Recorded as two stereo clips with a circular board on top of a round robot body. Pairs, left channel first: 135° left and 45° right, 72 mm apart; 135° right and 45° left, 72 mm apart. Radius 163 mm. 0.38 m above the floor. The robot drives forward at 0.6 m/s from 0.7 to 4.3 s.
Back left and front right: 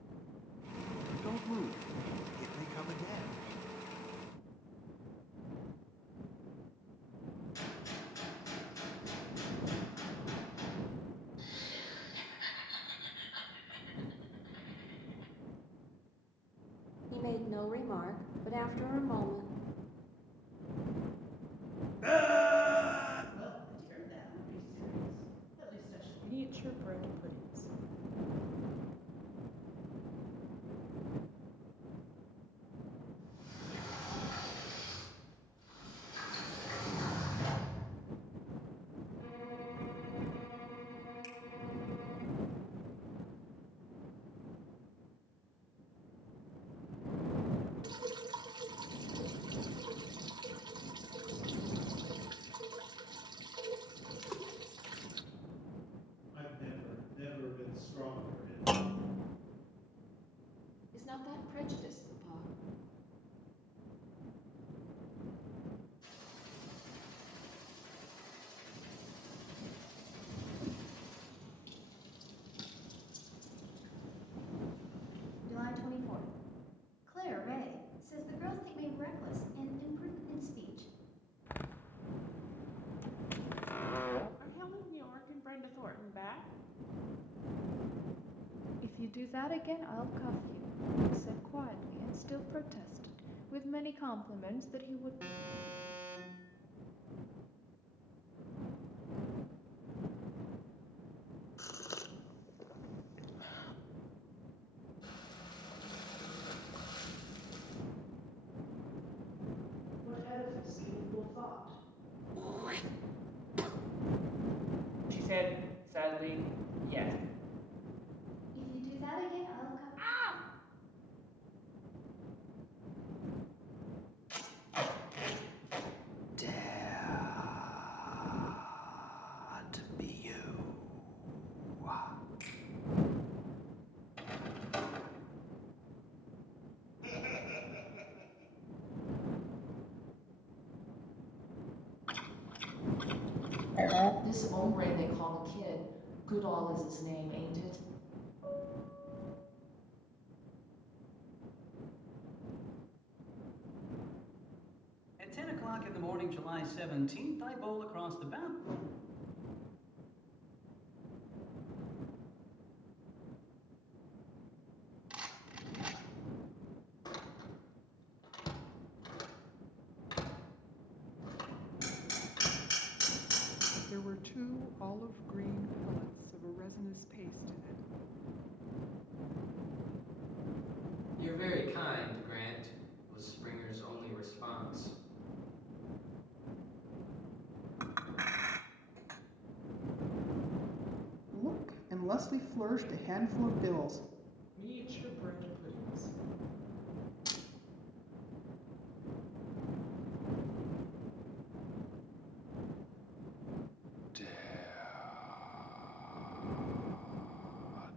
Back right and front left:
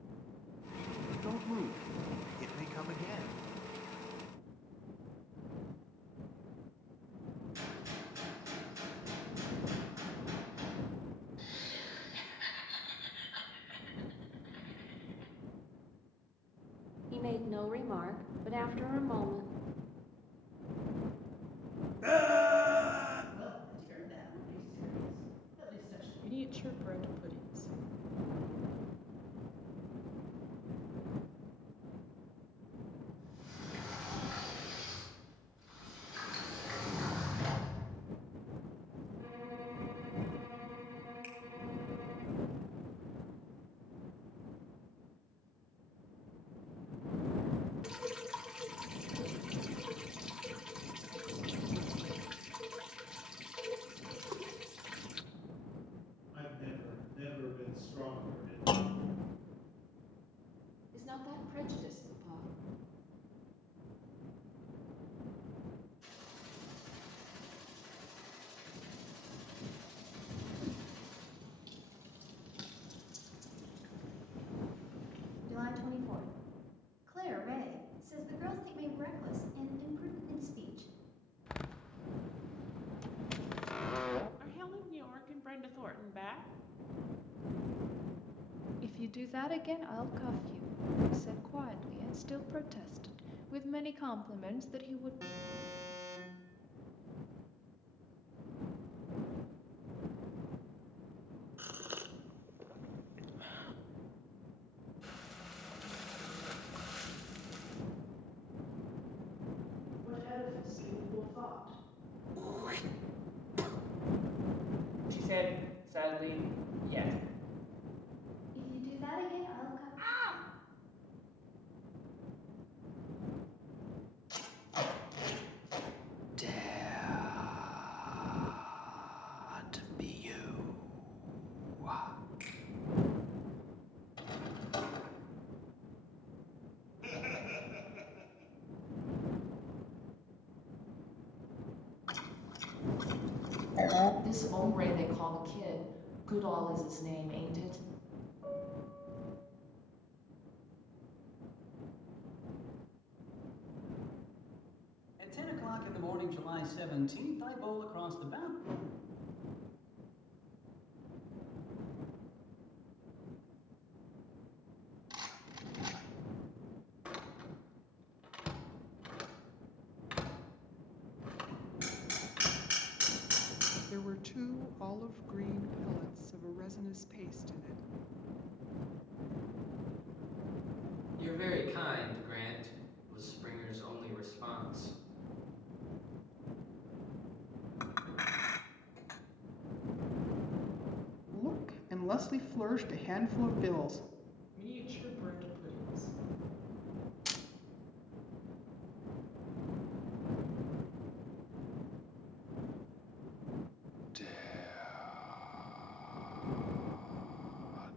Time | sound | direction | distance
1.1 | a man speaking | 65° left | 1.2 m
7.5 | a gunshot | 90° left | 2.5 m
11.4 | laughter | 145° left | 4.5 m
17.1 | a woman speaking | 110° left | 1.9 m
22.0 | a shout | 75° left | 1.7 m
23.3 | a woman speaking | 125° left | 4 m
26.2 | a woman speaking | 65° right | 1.4 m
33.2 | a sliding door | 125° left | 7.5 m
39.2 | a violin | 95° left | 2 m
41.2 | a finger snap | 105° left | 2 m
47.8 | dripping | 35° right | 0.5 m
54.2 | a splash | 45° left | 1.9 m
56.3 | a man speaking | 125° left | 7 m
58.7 | a clunk | 140° right | 0.5 m
60.9 | a woman speaking | 90° left | 1.9 m
66.0 | typing on a keyboard | 135° left | 7 m
70.3 | running footsteps | straight ahead | 0.9 m
75.5 | a woman speaking | 90° left | 4 m
81.5 | a door slam | 150° left | 0.8 m
84.4 | a woman speaking | 135° left | 1.3 m
88.8 | a woman speaking | 140° left | 1.3 m
95.2 | an alarm | 15° left | 1.8 m
101.6 | a gasp | 100° left | 0.7 m
105.0 | breathing | 135° left | 1.6 m
110.0 | a woman speaking | 140° left | 7 m
112.4 | throat clearing | 10° left | 1.3 m
115.1 | a woman speaking | 10° left | 2 m
118.5 | a woman speaking | 160° left | 3.5 m
120.0 | a shout | 15° left | 1.9 m
124.3 | tape being pulled | 155° right | 3 m
126.4 | whispering | 115° left | 1.6 m
132.4 | a finger snap | 115° left | 7 m
134.2 | a rattle | 150° right | 2 m
137.0 | laughter | 135° left | 5 m
142.1 | chewing | 160° right | 0.8 m
144.2 | a woman speaking | 130° left | 4.5 m
148.4 | a piano | 115° left | 3 m
155.2 | a man speaking | 150° right | 2.5 m
158.6 | a whoosh | 120° left | 3 m
165.1 | a rattle | 30° left | 2 m
167.1 | a door slam | 120° left | 1.5 m
171.8 | hammering | 115° left | 8 m
173.9 | a woman speaking | 155° left | 0.8 m
181.2 | a man speaking | 95° left | 5.5 m
187.8 | a clink | 90° right | 0.6 m
191.3 | a woman speaking | 50° right | 1.1 m
194.6 | a woman speaking | 145° left | 6.5 m
197.2 | a camera shutter | 135° left | 0.8 m
204.2 | whispering | 165° left | 1.1 m